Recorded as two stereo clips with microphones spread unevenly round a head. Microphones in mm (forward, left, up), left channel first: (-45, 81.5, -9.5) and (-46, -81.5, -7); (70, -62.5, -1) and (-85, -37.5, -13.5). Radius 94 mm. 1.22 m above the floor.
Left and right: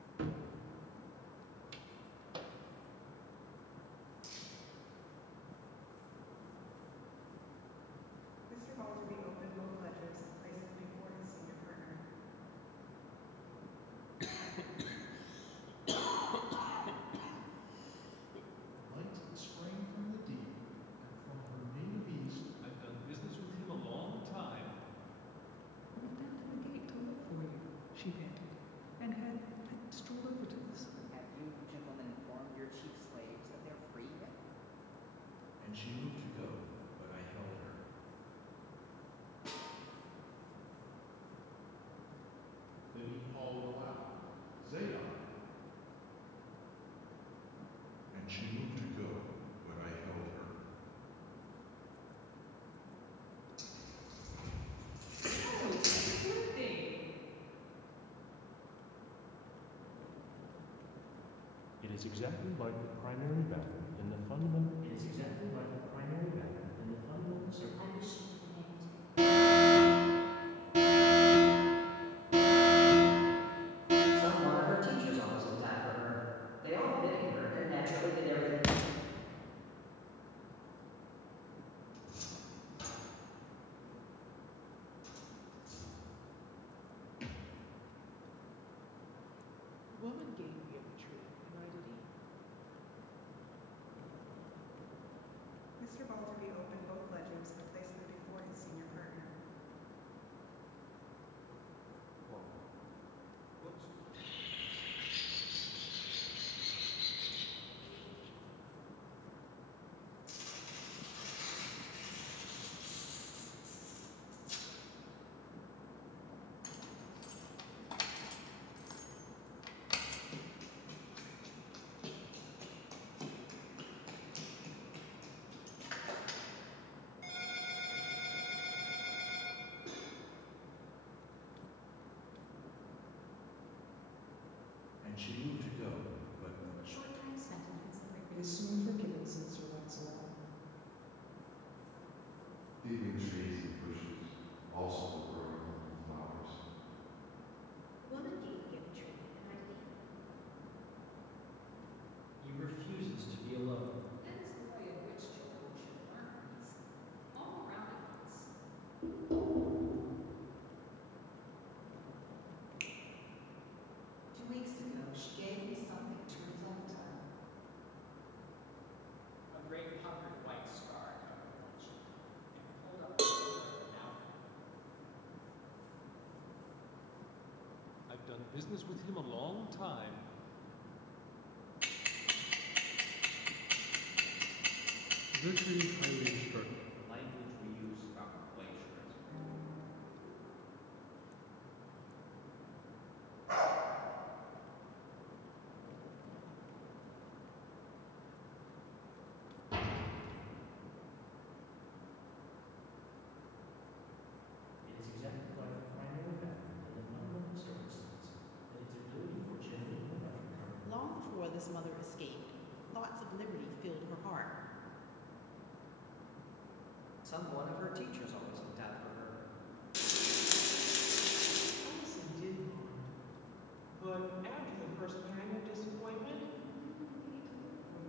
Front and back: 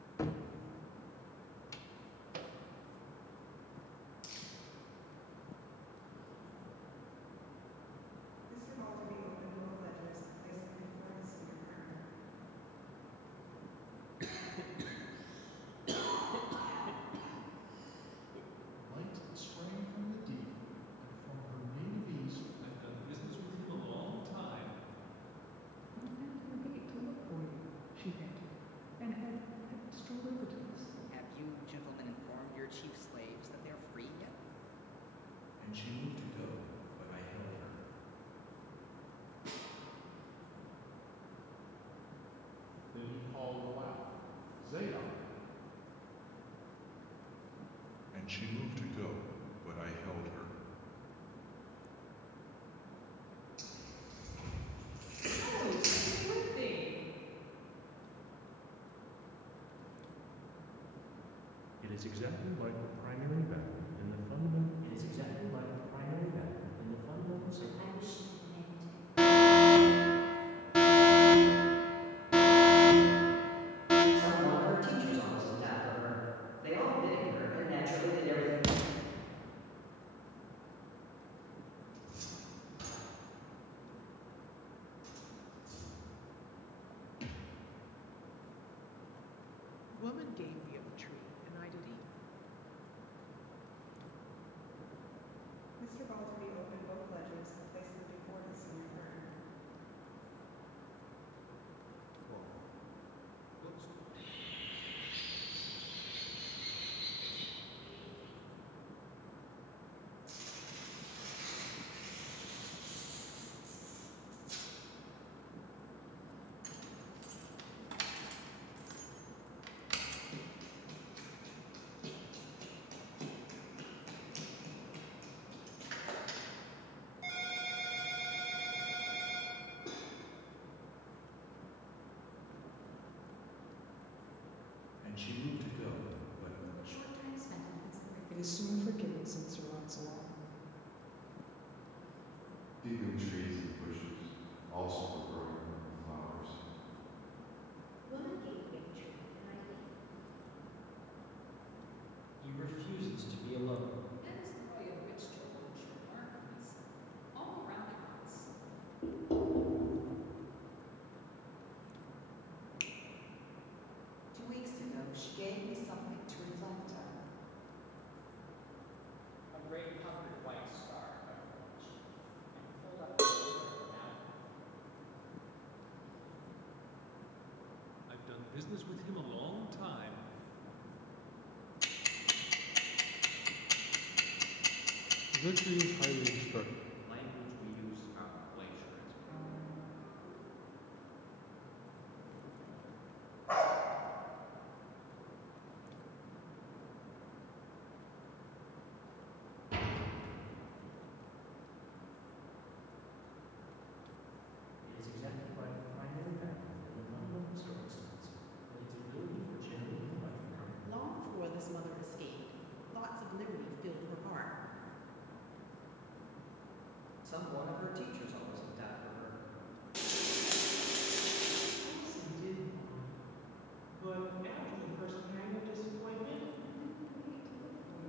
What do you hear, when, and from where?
0.2 s a cupboard door: 80° right, 0.6 m
2.3 s a microwave: 155° right, 0.7 m
4.2 s crumpling: 40° right, 1.9 m
8.5 s a woman speaking: 175° right, 4 m
14.2 s a cough: 135° left, 0.9 m
18.8 s a man speaking: 130° right, 2.5 m
22.6 s a man speaking: 170° left, 1.5 m
26.0 s a woman speaking: 90° left, 1.0 m
31.1 s a man speaking: 15° right, 0.7 m
35.6 s a man speaking: 30° right, 2 m
39.5 s a snare drum: straight behind, 2.5 m
42.9 s a man speaking: 125° right, 1.2 m
48.1 s a man speaking: 100° right, 1.5 m
53.6 s tearing paper: 155° right, 4 m
55.4 s a woman speaking: 120° right, 3.5 m
61.8 s a man speaking: 145° left, 1.0 m
64.8 s a man speaking: 115° right, 3.5 m
67.8 s a woman speaking: 150° right, 4 m
69.2 s an alarm: 95° right, 1.4 m
74.2 s a man speaking: 145° right, 4 m
78.6 s an explosion: 160° left, 0.5 m
81.9 s a cupboard door: 145° left, 3 m
87.2 s a thud: 5° left, 1.4 m
89.9 s a woman speaking: 25° right, 0.5 m
95.8 s a woman speaking: 55° left, 1.2 m
102.3 s a man speaking: straight ahead, 1.1 m
104.0 s a bird: 75° left, 0.8 m
110.3 s tearing paper: 130° left, 2 m
116.6 s keys jangling: 155° left, 0.9 m
120.3 s running footsteps: 150° left, 1.8 m; by 126.7 s 130° right, 3.5 m
125.7 s crushing: 170° left, 3.5 m
127.2 s a ringtone: 120° right, 2.5 m
129.9 s cutlery clinking: 70° right, 1.8 m
135.0 s a man speaking: 10° left, 1.9 m
136.6 s a woman speaking: 40° left, 1.5 m
138.3 s a woman speaking: 100° right, 2.0 m
142.8 s a man speaking: 100° right, 3 m
148.0 s a woman speaking: 120° left, 1.9 m
152.4 s a man speaking: 60° right, 2.5 m
154.2 s a woman speaking: 45° right, 2.5 m
159.0 s knocking: 55° right, 1.0 m
162.8 s a finger snap: 65° right, 0.5 m
164.3 s a woman speaking: 80° right, 3 m
169.5 s a man speaking: 60° left, 2 m
173.2 s a cowbell: 125° right, 0.7 m
178.1 s a man speaking: 155° left, 0.7 m
181.8 s ticking: 25° right, 0.5 m
185.3 s a man speaking: 75° right, 0.7 m
187.0 s a man speaking: straight ahead, 1.6 m
189.3 s a piano: 100° right, 1.5 m
193.5 s a dog barking: 85° right, 1.8 m
199.7 s a door slam: 155° right, 1.8 m
204.9 s a man speaking: 125° right, 4 m
210.8 s a woman speaking: 130° left, 1.0 m
217.2 s a man speaking: 125° left, 1.5 m
219.9 s frying: 80° left, 0.9 m
221.8 s a woman speaking: straight behind, 4 m
226.6 s a woman speaking: 30° right, 3.5 m